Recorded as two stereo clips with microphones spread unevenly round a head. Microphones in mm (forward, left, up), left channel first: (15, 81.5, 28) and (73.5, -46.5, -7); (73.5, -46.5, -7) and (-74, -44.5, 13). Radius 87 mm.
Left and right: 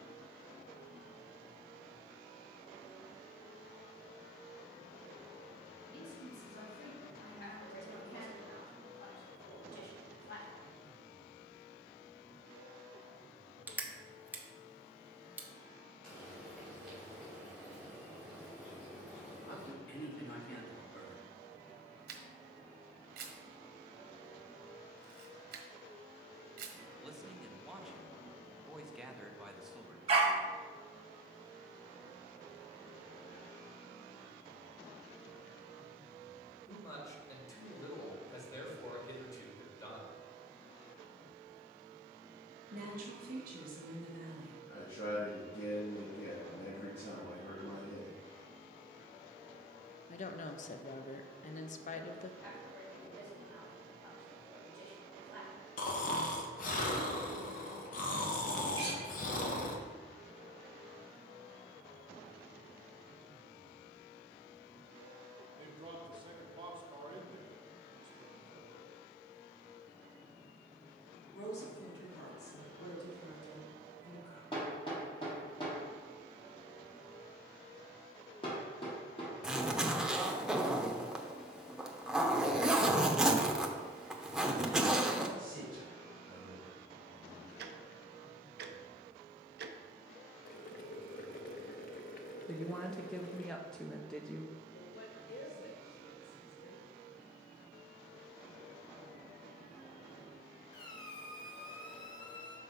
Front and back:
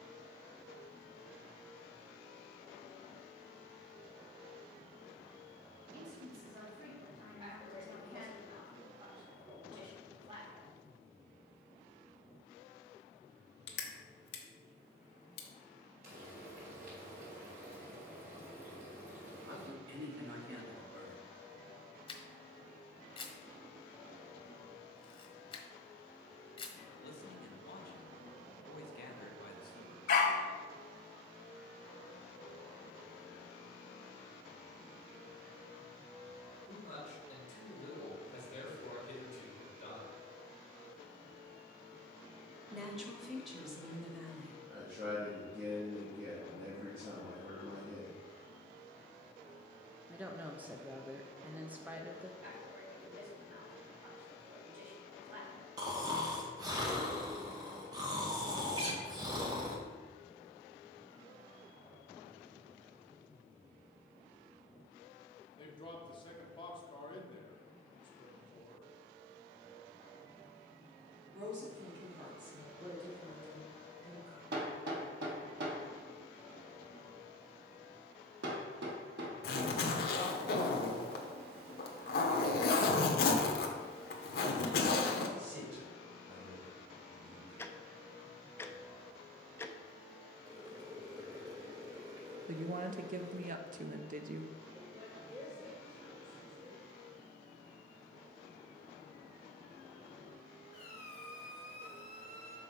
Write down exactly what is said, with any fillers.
Instances are frequent, however, there's no candidate petition to the flag. I'll do anything I can to help her. Listening and watching, boys gathered by the silver. Too much and too little has therefore hitherto been done. Natural features in the valley. I tried it again and again, and every time I hurt my head. I don't know, said Robert, and in spite of the They've dropped the second boxcar in there. Rows of blinking lights and a blurred So you wanted to give me up to him, did you?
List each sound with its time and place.
5.9 s a woman speaking: 135° left, 2.5 m
7.4 s a woman speaking: 110° left, 2 m
13.7 s crushing: 10° left, 1.0 m
16.0 s frying: 160° right, 3 m
19.4 s a man speaking: 155° left, 1.7 m
22.1 s a camera shutter: 55° right, 1.3 m
27.0 s a man speaking: 15° left, 1.0 m
30.1 s a dog barking: 15° right, 1.3 m
36.7 s a man speaking: 45° left, 1.9 m
42.7 s a woman speaking: 90° right, 1.3 m
44.7 s a man speaking: 135° left, 1.6 m
50.1 s a woman speaking: 95° left, 0.6 m
52.4 s a woman speaking: 160° right, 3 m
55.8 s snoring: 115° left, 0.9 m
58.8 s a guitar: 130° right, 2.5 m
65.6 s a man speaking: 40° right, 1.1 m
71.3 s a woman speaking: 150° left, 2 m
72.8 s a woman speaking: 115° left, 2.5 m
74.5 s hammering: straight behind, 1.3 m
79.4 s a zipper: 30° left, 0.8 m
85.4 s a man speaking: 175° right, 3 m
87.6 s ticking: 75° right, 0.6 m
90.5 s boiling: 110° left, 0.5 m
92.5 s a woman speaking: 150° right, 0.5 m
94.7 s a woman speaking: 100° left, 0.9 m
100.7 s a squeak: 55° left, 1.1 m